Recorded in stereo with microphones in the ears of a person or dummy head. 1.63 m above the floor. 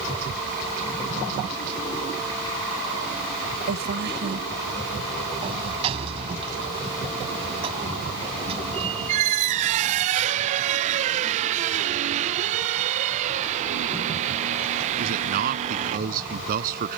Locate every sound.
3.7 s a woman speaking: 55° right (ahead or behind)
5.4 s a sliding door: 35° right (ahead or behind)
9.1 s a squeak: 40° right (ahead or behind)
15.0 s a man speaking: 50° right (ahead or behind)